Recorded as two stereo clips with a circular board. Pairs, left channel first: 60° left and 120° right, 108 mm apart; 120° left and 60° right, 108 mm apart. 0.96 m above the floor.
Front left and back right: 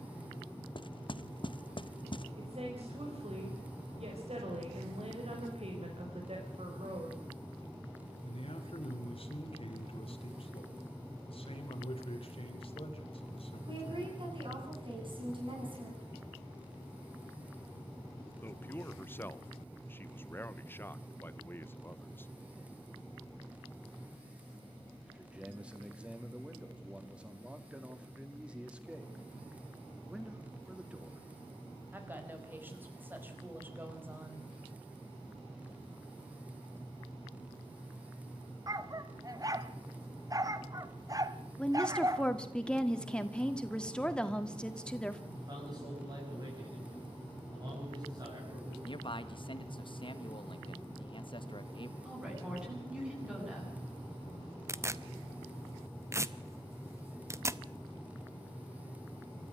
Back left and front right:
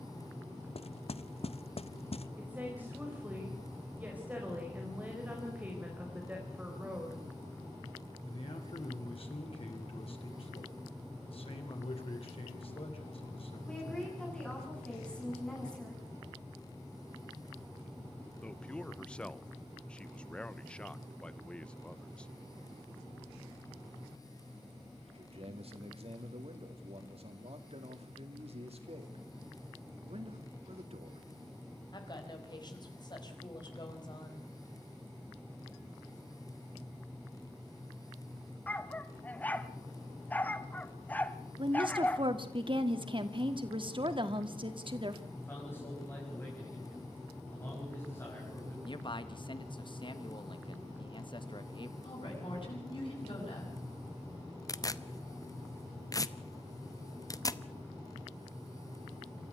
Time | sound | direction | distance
0.8 | knocking | 100° left | 0.6 m
2.4 | a woman speaking | 135° right | 5 m
8.2 | a man speaking | 90° left | 3 m
13.7 | a woman speaking | 160° right | 9 m
18.4 | a man speaking | 60° left | 0.7 m
25.0 | a man speaking | 40° right | 2 m
31.9 | a woman speaking | 170° left | 4 m
38.7 | a dog barking | 170° right | 1.2 m
41.6 | a woman speaking | 20° right | 1.8 m
45.3 | a man speaking | 170° right | 8 m
48.8 | a man speaking | 90° left | 1.5 m
52.0 | a woman speaking | 160° left | 10 m
54.7 | tearing paper | 175° left | 0.7 m